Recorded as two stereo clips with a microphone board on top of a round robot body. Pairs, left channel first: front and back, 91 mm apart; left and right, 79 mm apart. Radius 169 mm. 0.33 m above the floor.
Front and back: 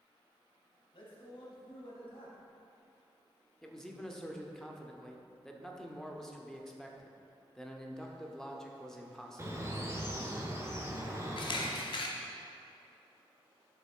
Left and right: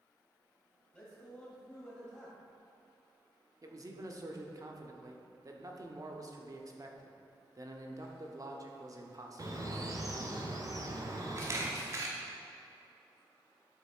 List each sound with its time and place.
0.9 s a man speaking: 15° left, 3.5 m
3.6 s a man speaking: 85° right, 1.4 m
9.4 s a bird: 125° right, 1.3 m
11.4 s a camera shutter: 35° right, 0.9 m